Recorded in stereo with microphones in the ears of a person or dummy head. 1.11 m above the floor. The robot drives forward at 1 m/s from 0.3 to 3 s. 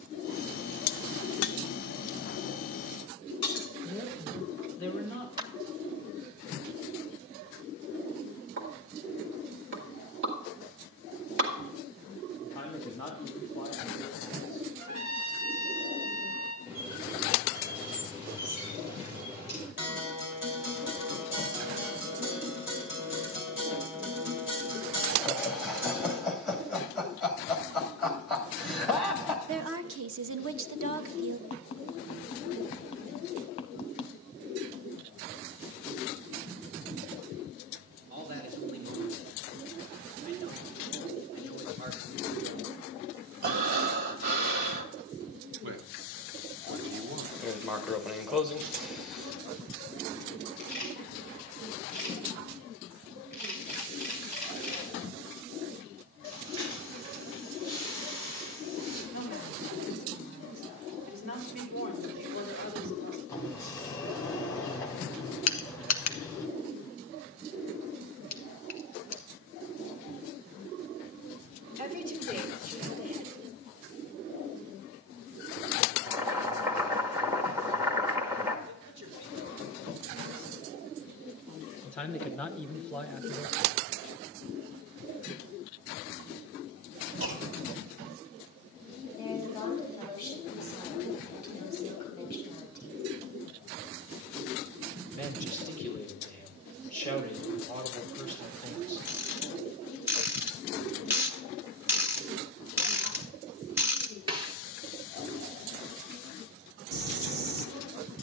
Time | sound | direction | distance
0.9 | a crack | 55° left (ahead or behind) | 0.6 m
3.8 | a woman speaking | 10° left (ahead or behind) | 3.5 m
5.4 | a clap | 20° right (ahead or behind) | 0.8 m
8.6 | a pop | 65° right (ahead or behind) | 1.9 m
12.4 | a man speaking | 10° left (ahead or behind) | 1.7 m
14.8 | a trumpet | 45° right (ahead or behind) | 2.5 m
16.7 | a squeak | 10° left (ahead or behind) | 6.5 m
19.8 | a guitar | 15° right (ahead or behind) | 4 m
25.2 | laughter | 5° right (ahead or behind) | 2.5 m
29.5 | a woman speaking | 75° right (ahead or behind) | 0.9 m
31.5 | tapping | 25° left (ahead or behind) | 0.8 m
38.1 | a man speaking | 45° right (ahead or behind) | 1.3 m
43.4 | breathing | 50° right (ahead or behind) | 0.9 m
45.6 | a man speaking | 55° right (ahead or behind) | 0.9 m
47.4 | writing | 5° right (ahead or behind) | 0.9 m
50.6 | a camera shutter | 20° right (ahead or behind) | 5.5 m
56.2 | breathing | 35° right (ahead or behind) | 6 m
59.1 | a woman speaking | 65° right (ahead or behind) | 3.5 m
63.3 | a sliding door | 10° left (ahead or behind) | 1.4 m
65.5 | crushing | 35° left (ahead or behind) | 0.8 m
71.8 | a woman speaking | 50° right (ahead or behind) | 3 m
76.1 | boiling | 20° right (ahead or behind) | 1.4 m
78.7 | a man speaking | 80° right | 3.5 m
81.8 | a man speaking | 10° left (ahead or behind) | 0.5 m
87.2 | a clunk | 60° right (ahead or behind) | 1.5 m
89.1 | a woman speaking | 10° left (ahead or behind) | 5.5 m
95.1 | a man speaking | 30° right (ahead or behind) | 3 m
99.1 | a rattle | 15° right (ahead or behind) | 0.6 m
104.3 | a snare drum | 30° right (ahead or behind) | 1.0 m
106.9 | crumpling | 55° right (ahead or behind) | 1.3 m